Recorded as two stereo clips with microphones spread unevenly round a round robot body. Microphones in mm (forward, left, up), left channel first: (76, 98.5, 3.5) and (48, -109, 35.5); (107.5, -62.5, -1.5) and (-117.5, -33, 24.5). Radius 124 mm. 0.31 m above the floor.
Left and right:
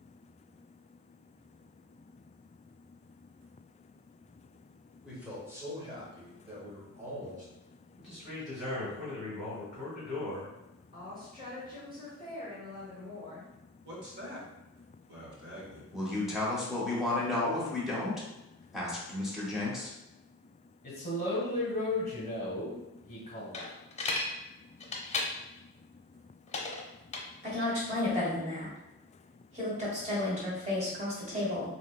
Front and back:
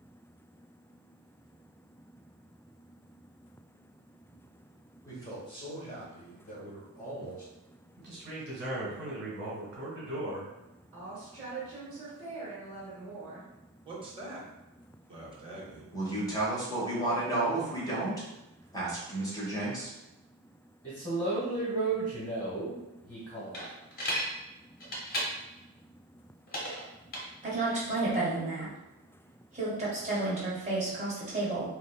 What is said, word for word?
We felt so happy that we were almost... He just raised his arm and pointed the revolver toward the door. All stratagems are fair in love and war. What's that? laughed Agnew. Will you tell us what we want to know if we don't? Asked Mister Jenks. It's a lonely road, you know, he called out. I cannot explain it better than that. He looked up steadily into her face across the table.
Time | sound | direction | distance
5.0 | a man speaking | 10° left | 1.1 m
8.0 | a man speaking | 160° left | 1.7 m
10.9 | a woman speaking | 155° right | 1.4 m
13.8 | a man speaking | 120° right | 1.1 m
15.9 | a man speaking | 10° left | 1.0 m
20.8 | a man speaking | 55° left | 1.4 m
23.5 | a dropped coin | 35° left | 0.9 m
27.4 | a woman speaking | 145° right | 1.6 m